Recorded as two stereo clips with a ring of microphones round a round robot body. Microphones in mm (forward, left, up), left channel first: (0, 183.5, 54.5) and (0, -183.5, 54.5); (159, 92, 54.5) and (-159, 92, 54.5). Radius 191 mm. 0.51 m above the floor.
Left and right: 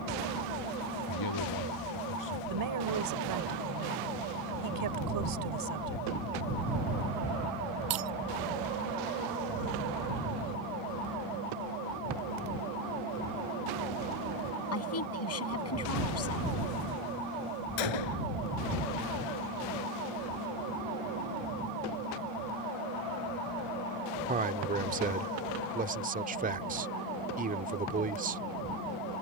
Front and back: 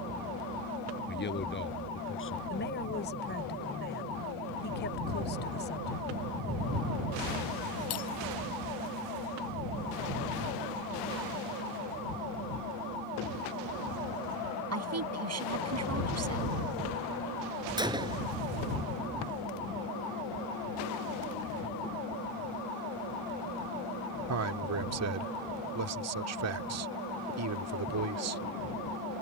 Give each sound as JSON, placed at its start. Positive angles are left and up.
{"t": 1.1, "sound": "a man speaking", "azimuth_deg": 55}
{"t": 2.5, "sound": "a woman speaking", "azimuth_deg": -60}
{"t": 7.9, "sound": "breaking glass", "azimuth_deg": -55}
{"t": 14.7, "sound": "a woman speaking", "azimuth_deg": 140}
{"t": 17.8, "sound": "a gunshot", "azimuth_deg": 105}
{"t": 24.3, "sound": "a man speaking", "azimuth_deg": -155}